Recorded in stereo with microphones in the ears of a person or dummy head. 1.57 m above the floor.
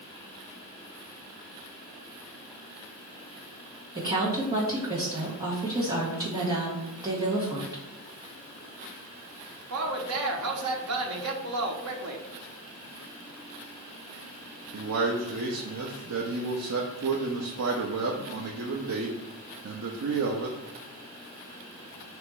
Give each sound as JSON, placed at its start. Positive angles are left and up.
{"t": 4.0, "sound": "a woman speaking", "side_deg": -15, "distance_m": 1.4}
{"t": 9.7, "sound": "a woman speaking", "side_deg": -75, "distance_m": 1.0}
{"t": 14.7, "sound": "a man speaking", "side_deg": -70, "distance_m": 0.7}